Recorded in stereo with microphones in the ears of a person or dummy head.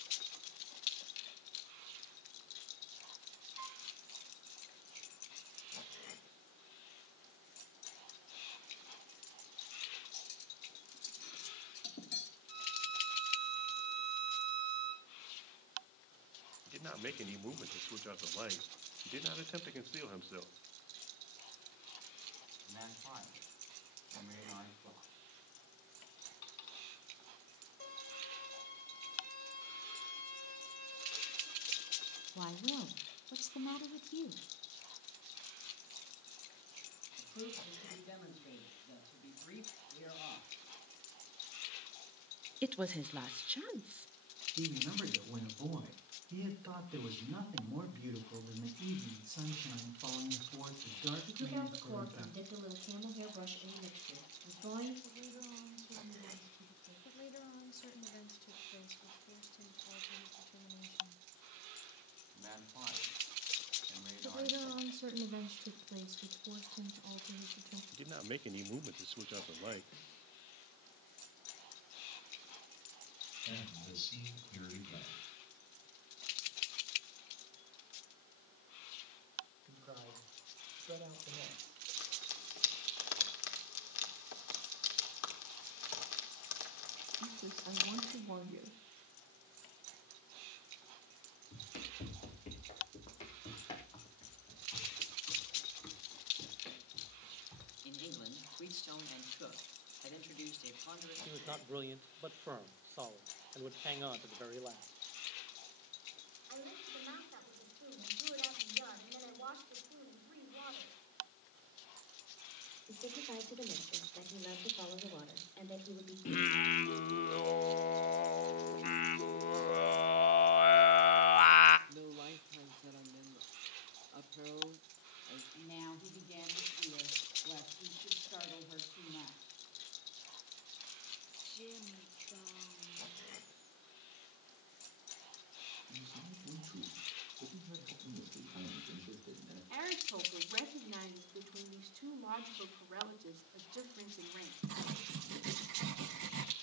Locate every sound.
3.6 s a flute: 10° right (ahead or behind), 1.2 m
10.1 s cutlery clinking: 55° left (ahead or behind), 2.5 m
12.5 s a violin: 45° right (ahead or behind), 2.5 m
16.7 s a man speaking: 5° right (ahead or behind), 1.1 m
22.6 s a man speaking: 15° right (ahead or behind), 6.5 m
26.2 s a dropped coin: 50° left (ahead or behind), 6.5 m
27.8 s a violin: 45° left (ahead or behind), 7.5 m
32.4 s a woman speaking: 80° left, 1.6 m
37.2 s a man speaking: 65° left (ahead or behind), 9 m
42.6 s a woman speaking: 5° right (ahead or behind), 0.9 m
44.6 s a man speaking: 15° right (ahead or behind), 9 m
51.3 s a woman speaking: 30° right (ahead or behind), 8 m
55.0 s a woman speaking: 35° right (ahead or behind), 6.5 m
57.0 s a woman speaking: 45° left (ahead or behind), 1.8 m
62.3 s a man speaking: 15° right (ahead or behind), 5 m
64.2 s a woman speaking: 50° right (ahead or behind), 1.4 m
67.9 s a man speaking: 25° right (ahead or behind), 0.5 m
69.9 s a snare drum: 50° left (ahead or behind), 2.0 m
73.5 s a man speaking: 45° left (ahead or behind), 9 m
79.7 s a man speaking: 25° right (ahead or behind), 5.5 m
82.0 s frying: 75° left (ahead or behind), 3.5 m
87.2 s a woman speaking: 65° right (ahead or behind), 1.4 m
91.5 s running footsteps: 45° left (ahead or behind), 5 m; by 97.7 s 5° right (ahead or behind), 7 m
97.8 s a man speaking: 70° left (ahead or behind), 2.5 m
101.2 s a man speaking: 15° right (ahead or behind), 1.1 m
106.5 s a woman speaking: 60° right (ahead or behind), 4.5 m
112.9 s a woman speaking: 10° left (ahead or behind), 4.5 m
116.2 s singing: 40° left (ahead or behind), 0.7 m
121.9 s a man speaking: 60° right (ahead or behind), 1.1 m
125.5 s a woman speaking: 25° left (ahead or behind), 3.5 m
131.4 s a woman speaking: 5° left (ahead or behind), 1.8 m
135.9 s a man speaking: 25° right (ahead or behind), 7 m
139.7 s a woman speaking: 55° right (ahead or behind), 3 m
144.6 s writing: 65° right (ahead or behind), 0.8 m